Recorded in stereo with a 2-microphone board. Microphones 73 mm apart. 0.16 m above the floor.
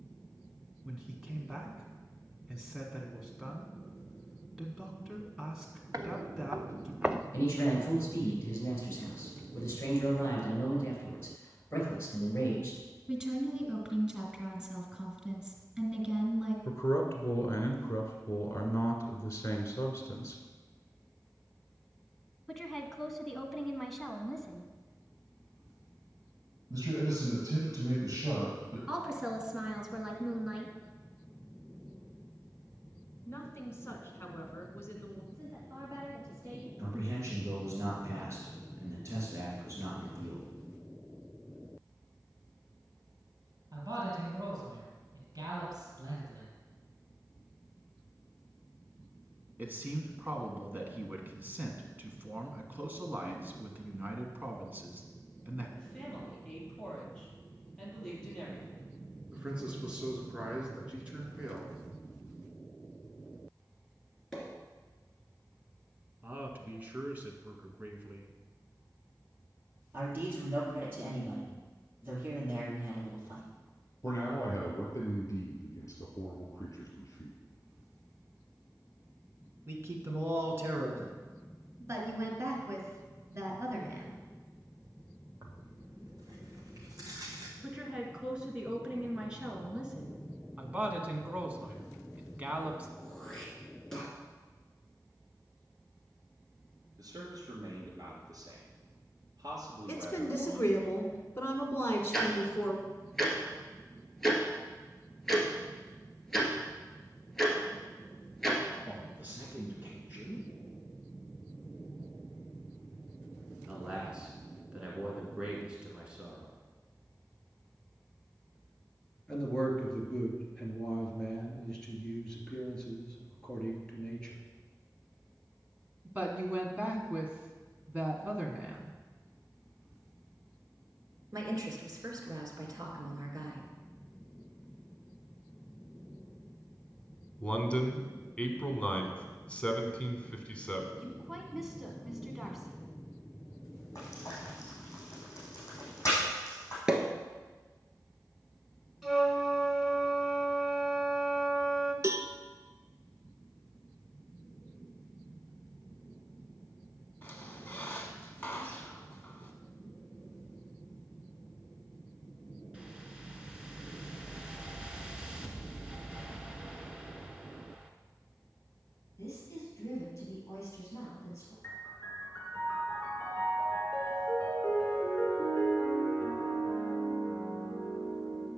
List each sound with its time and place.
0.8 s a man speaking: 5° right (ahead or behind), 1.1 m
5.9 s footsteps: 70° right (ahead or behind), 1.2 m; by 7.2 s 5° right (ahead or behind), 0.8 m
7.3 s a man speaking: 35° left (ahead or behind), 3.5 m
13.1 s a woman speaking: 15° right (ahead or behind), 2 m
16.6 s a man speaking: 40° left (ahead or behind), 1.5 m
22.5 s a woman speaking: 5° left (ahead or behind), 1.1 m
26.7 s a man speaking: 60° right (ahead or behind), 4 m
28.9 s a woman speaking: 10° right (ahead or behind), 1.6 m
33.2 s a woman speaking: 35° left (ahead or behind), 1.3 m
35.3 s a woman speaking: 45° right (ahead or behind), 2 m
36.8 s a man speaking: 40° right (ahead or behind), 3.5 m
43.7 s a man speaking: 60° right (ahead or behind), 4 m
49.6 s a man speaking: 25° right (ahead or behind), 1.2 m
55.8 s a man speaking: 15° left (ahead or behind), 4 m
59.3 s a man speaking: 15° right (ahead or behind), 2.5 m
64.3 s a pop: 10° left (ahead or behind), 2.5 m
66.2 s a man speaking: 25° right (ahead or behind), 1.3 m
69.9 s a man speaking: 30° right (ahead or behind), 3.5 m
74.0 s a man speaking: 45° left (ahead or behind), 4 m
79.7 s a man speaking: 35° right (ahead or behind), 1.8 m
81.8 s a woman speaking: 45° right (ahead or behind), 2.0 m
85.4 s tearing paper: 55° right (ahead or behind), 2.5 m
87.6 s a woman speaking: 15° right (ahead or behind), 1.9 m
90.6 s a man speaking: 20° right (ahead or behind), 1.2 m
93.0 s throat clearing: 10° left (ahead or behind), 2.5 m
97.0 s a man speaking: 55° right (ahead or behind), 2.5 m
99.9 s a woman speaking: 30° left (ahead or behind), 1.5 m
102.1 s ticking: 5° left (ahead or behind), 1.9 m
108.8 s a man speaking: 25° right (ahead or behind), 2.5 m
113.7 s a man speaking: 15° right (ahead or behind), 2 m
119.3 s a man speaking: 10° left (ahead or behind), 2.5 m
126.0 s a woman speaking: 20° right (ahead or behind), 1.1 m
131.3 s a woman speaking: 60° right (ahead or behind), 2 m
137.4 s a man speaking: 20° left (ahead or behind), 1.1 m
141.0 s a woman speaking: 5° right (ahead or behind), 1.4 m
143.9 s frying: 40° left (ahead or behind), 4.5 m
146.9 s a pop: 10° right (ahead or behind), 1.1 m
149.0 s a flute: centre (ahead or behind), 1.3 m
152.0 s a cowbell: 45° right (ahead or behind), 0.6 m
157.2 s a squeak: 25° left (ahead or behind), 1.0 m
162.7 s a whoosh: 15° right (ahead or behind), 1.1 m
169.2 s a woman speaking: 40° left (ahead or behind), 4.5 m
171.6 s a piano: 25° left (ahead or behind), 2.5 m